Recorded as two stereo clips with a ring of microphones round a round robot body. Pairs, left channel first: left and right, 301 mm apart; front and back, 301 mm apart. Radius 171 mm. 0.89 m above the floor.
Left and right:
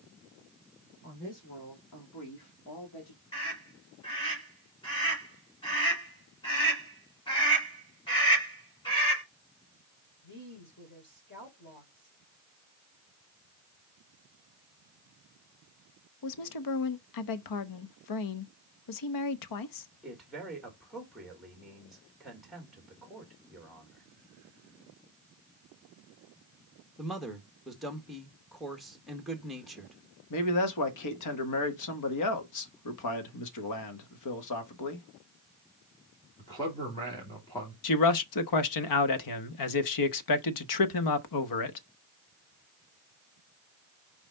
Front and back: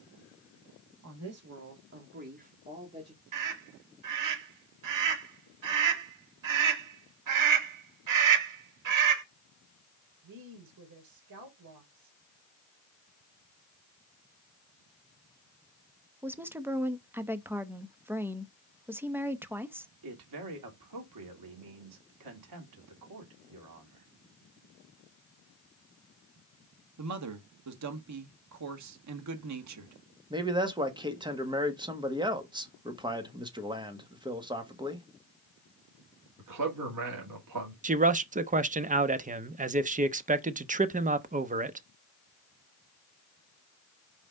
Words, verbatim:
On this world of grief, all vegetarians... These were their scalp locks. Was Mister Berwin, I beg pardon, Vrain, was he married twice? It very appropriately means contempt of the court, Your Honor. The mother was dumpy, coarse, and good-natured. Maybe that's why Kate Tender married somebody else, replied Mister Land philosophically. A clever man upon... She rushed the question out at him as if she expected to trip him up over it.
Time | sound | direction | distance
1.0 | a woman speaking | 150° left | 2.5 m
3.3 | a scream | 165° left | 4 m
10.2 | a woman speaking | 150° left | 3.5 m
16.2 | a woman speaking | 95° left | 0.9 m
20.0 | a man speaking | straight behind | 3 m
27.0 | a man speaking | straight behind | 1.6 m
30.3 | a man speaking | 105° left | 1.6 m
36.4 | a man speaking | 170° left | 2.5 m
37.8 | a man speaking | 115° left | 0.9 m